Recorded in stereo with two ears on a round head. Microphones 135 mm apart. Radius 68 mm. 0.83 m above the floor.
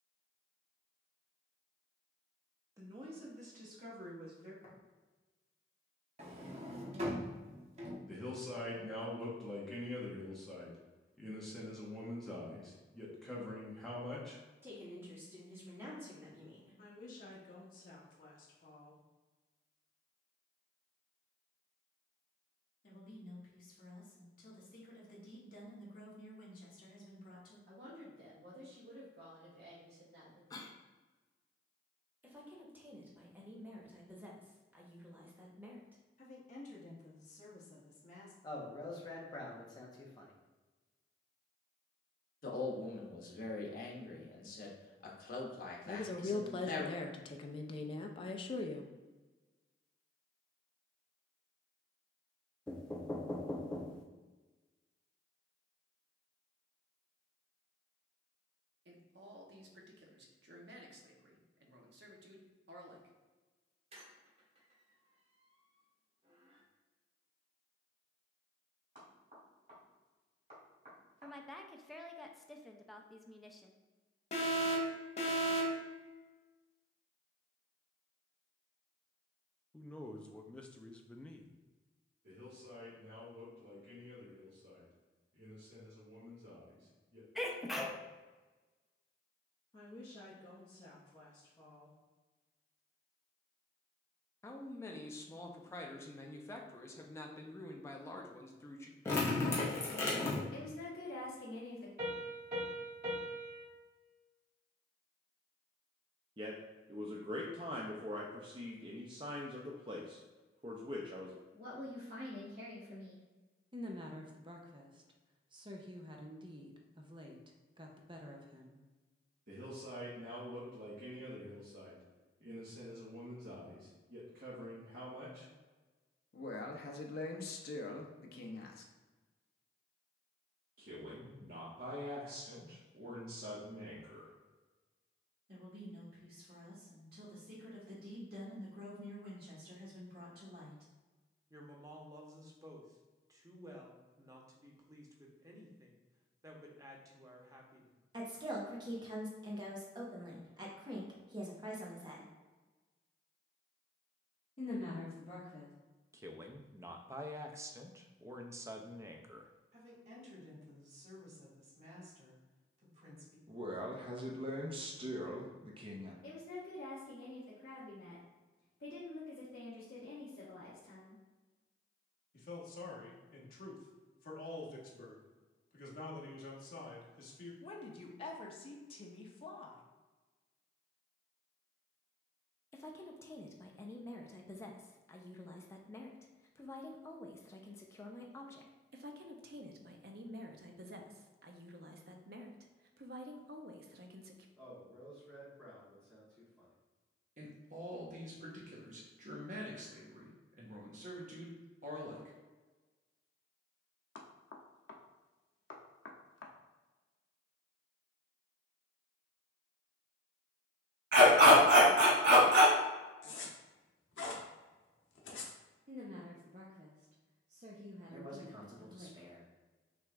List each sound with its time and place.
2.8 s a woman speaking: 20° right (ahead or behind), 0.7 m; by 4.5 s 70° right (ahead or behind), 2.0 m
4.6 s tapping: 40° left (ahead or behind), 1.4 m
6.2 s a sliding door: 40° right (ahead or behind), 0.8 m
8.1 s a man speaking: 5° left (ahead or behind), 1.2 m
14.6 s a woman speaking: 15° right (ahead or behind), 1.9 m
16.8 s a woman speaking: 55° left (ahead or behind), 1.4 m
22.8 s a woman speaking: 55° left (ahead or behind), 1.9 m
27.7 s a woman speaking: 70° right (ahead or behind), 2 m
30.5 s a cough: 25° left (ahead or behind), 0.7 m
32.2 s a woman speaking: 10° right (ahead or behind), 1.1 m
36.2 s a woman speaking: 45° left (ahead or behind), 1.5 m
38.4 s a man speaking: 25° left (ahead or behind), 1.0 m
42.4 s a man speaking: 60° left (ahead or behind), 1.1 m
45.9 s a woman speaking: 35° left (ahead or behind), 0.5 m
52.7 s knocking: 5° left (ahead or behind), 0.5 m
58.9 s a man speaking: 75° right (ahead or behind), 1.1 m
63.9 s a squeak: 40° right (ahead or behind), 1.0 m
69.0 s knocking: 45° right (ahead or behind), 2 m
71.2 s a woman speaking: centre (ahead or behind), 0.5 m
74.3 s an alarm: 45° left (ahead or behind), 1.1 m
79.7 s a man speaking: 5° left (ahead or behind), 0.5 m
82.2 s a man speaking: 75° right (ahead or behind), 2 m
87.3 s a sneeze: centre (ahead or behind), 0.7 m
89.7 s a woman speaking: 25° left (ahead or behind), 1.2 m
94.4 s a man speaking: 15° left (ahead or behind), 0.7 m
99.0 s dripping: 15° left (ahead or behind), 1.1 m
100.5 s a woman speaking: 65° left (ahead or behind), 1.2 m
102.0 s a piano: 45° right (ahead or behind), 2 m
106.4 s a man speaking: 30° right (ahead or behind), 0.5 m
111.5 s a woman speaking: 65° right (ahead or behind), 2 m
113.7 s a woman speaking: 30° right (ahead or behind), 0.7 m
119.5 s a man speaking: 60° right (ahead or behind), 1.3 m
126.3 s a man speaking: 65° left (ahead or behind), 0.8 m
130.8 s a man speaking: 60° right (ahead or behind), 1.3 m
135.5 s a woman speaking: 70° right (ahead or behind), 1.8 m
141.5 s a woman speaking: 20° right (ahead or behind), 0.9 m
148.1 s a woman speaking: 25° right (ahead or behind), 1.1 m
154.6 s a woman speaking: 40° left (ahead or behind), 1.0 m
156.1 s a man speaking: 20° right (ahead or behind), 0.5 m
159.7 s a woman speaking: 45° right (ahead or behind), 2.0 m
163.5 s a man speaking: 35° right (ahead or behind), 0.8 m
166.2 s a woman speaking: 60° left (ahead or behind), 1.2 m
172.3 s a man speaking: 60° left (ahead or behind), 1.4 m
177.6 s a woman speaking: 35° left (ahead or behind), 0.8 m
182.7 s a woman speaking: 15° left (ahead or behind), 0.6 m
188.9 s a woman speaking: 65° right (ahead or behind), 0.7 m
194.6 s a man speaking: 5° left (ahead or behind), 1.6 m
197.4 s a man speaking: 50° right (ahead or behind), 1.0 m
204.2 s knocking: 85° left, 0.8 m
211.1 s a dog barking: 70° right (ahead or behind), 1.8 m
213.2 s a zipper: 85° left, 1.0 m
215.9 s a woman speaking: 45° right (ahead or behind), 0.7 m
218.1 s a man speaking: 25° right (ahead or behind), 1.5 m